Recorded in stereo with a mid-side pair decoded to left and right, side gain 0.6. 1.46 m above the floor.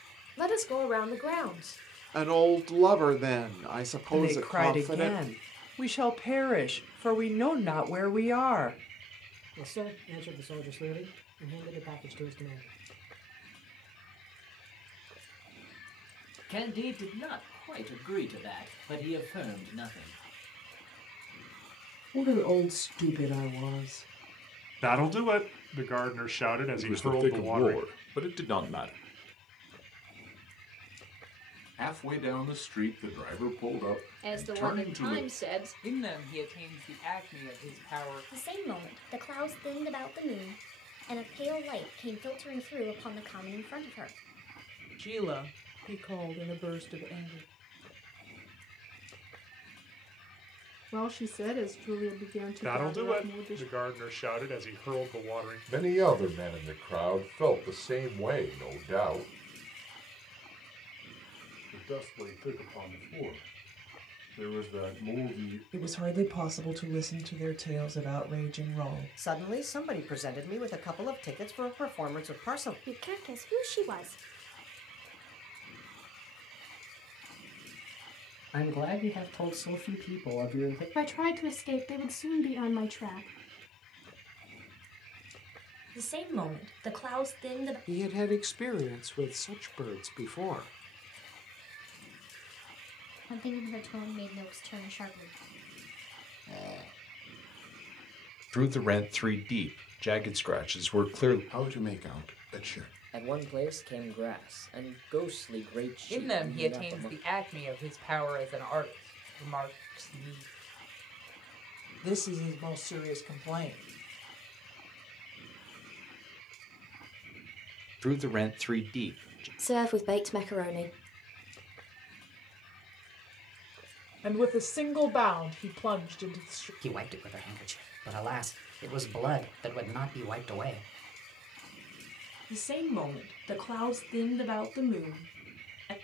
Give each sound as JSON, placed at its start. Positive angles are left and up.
{"t": 0.4, "sound": "a woman speaking", "azimuth_deg": 45, "distance_m": 0.7}
{"t": 2.1, "sound": "a woman speaking", "azimuth_deg": -35, "distance_m": 0.5}
{"t": 4.1, "sound": "a woman speaking", "azimuth_deg": 25, "distance_m": 0.7}
{"t": 9.6, "sound": "a man speaking", "azimuth_deg": -55, "distance_m": 0.6}
{"t": 16.5, "sound": "a man speaking", "azimuth_deg": 65, "distance_m": 1.0}
{"t": 22.1, "sound": "a woman speaking", "azimuth_deg": 70, "distance_m": 1.1}
{"t": 24.8, "sound": "a man speaking", "azimuth_deg": 5, "distance_m": 0.8}
{"t": 26.8, "sound": "a man speaking", "azimuth_deg": 35, "distance_m": 0.5}
{"t": 31.8, "sound": "a man speaking", "azimuth_deg": 65, "distance_m": 1.1}
{"t": 34.2, "sound": "a woman speaking", "azimuth_deg": -55, "distance_m": 0.5}
{"t": 35.8, "sound": "a woman speaking", "azimuth_deg": 60, "distance_m": 0.9}
{"t": 38.3, "sound": "a woman speaking", "azimuth_deg": 45, "distance_m": 0.7}
{"t": 45.0, "sound": "a woman speaking", "azimuth_deg": -10, "distance_m": 0.7}
{"t": 50.9, "sound": "a woman speaking", "azimuth_deg": 15, "distance_m": 0.6}
{"t": 52.6, "sound": "a man speaking", "azimuth_deg": -5, "distance_m": 0.7}
{"t": 55.7, "sound": "a man speaking", "azimuth_deg": -25, "distance_m": 0.8}
{"t": 61.7, "sound": "a man speaking", "azimuth_deg": 70, "distance_m": 0.9}
{"t": 65.7, "sound": "a woman speaking", "azimuth_deg": -25, "distance_m": 0.9}
{"t": 69.2, "sound": "a man speaking", "azimuth_deg": 45, "distance_m": 0.8}
{"t": 72.9, "sound": "a woman speaking", "azimuth_deg": -65, "distance_m": 0.5}
{"t": 78.5, "sound": "a man speaking", "azimuth_deg": 65, "distance_m": 1.0}
{"t": 81.0, "sound": "a woman speaking", "azimuth_deg": 60, "distance_m": 1.0}
{"t": 86.0, "sound": "a woman speaking", "azimuth_deg": -30, "distance_m": 0.9}
{"t": 87.9, "sound": "a woman speaking", "azimuth_deg": 35, "distance_m": 0.5}
{"t": 93.3, "sound": "a woman speaking", "azimuth_deg": 65, "distance_m": 1.0}
{"t": 96.5, "sound": "a squeak", "azimuth_deg": 60, "distance_m": 1.0}
{"t": 98.5, "sound": "a man speaking", "azimuth_deg": 30, "distance_m": 0.6}
{"t": 101.5, "sound": "a man speaking", "azimuth_deg": 55, "distance_m": 0.8}
{"t": 103.1, "sound": "a man speaking", "azimuth_deg": -55, "distance_m": 0.6}
{"t": 106.1, "sound": "a woman speaking", "azimuth_deg": -25, "distance_m": 0.8}
{"t": 112.0, "sound": "a woman speaking", "azimuth_deg": 60, "distance_m": 0.9}
{"t": 118.0, "sound": "a man speaking", "azimuth_deg": -5, "distance_m": 0.6}
{"t": 119.6, "sound": "a woman speaking", "azimuth_deg": 15, "distance_m": 0.6}
{"t": 124.2, "sound": "a woman speaking", "azimuth_deg": 35, "distance_m": 0.7}
{"t": 126.8, "sound": "a man speaking", "azimuth_deg": -35, "distance_m": 0.8}
{"t": 132.5, "sound": "a woman speaking", "azimuth_deg": 70, "distance_m": 1.1}